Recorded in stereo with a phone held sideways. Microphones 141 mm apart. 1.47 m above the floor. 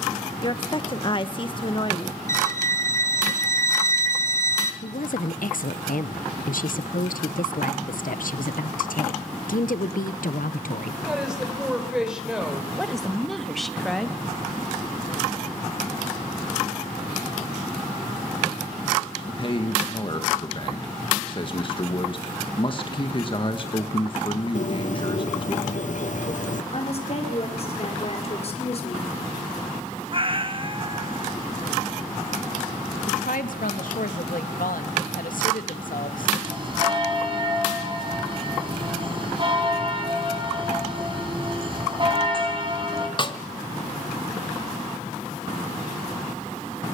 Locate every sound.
0.4 s a woman speaking: 35° left (ahead or behind), 1.5 m
2.3 s a violin: 65° right (ahead or behind), 1.4 m
4.8 s a woman speaking: 75° left (ahead or behind), 1.3 m
11.0 s a woman speaking: 5° right (ahead or behind), 5.5 m
12.8 s a woman speaking: centre (ahead or behind), 1.7 m
19.3 s a man speaking: 35° left (ahead or behind), 1.7 m
24.6 s a bird: 60° left (ahead or behind), 1.0 m
26.7 s a woman speaking: 45° left (ahead or behind), 5 m
30.1 s a cat meowing: 40° right (ahead or behind), 1.0 m
33.1 s a woman speaking: 75° left (ahead or behind), 1.9 m
36.4 s a bell: 35° right (ahead or behind), 4 m
43.2 s a snare drum: 35° left (ahead or behind), 1.5 m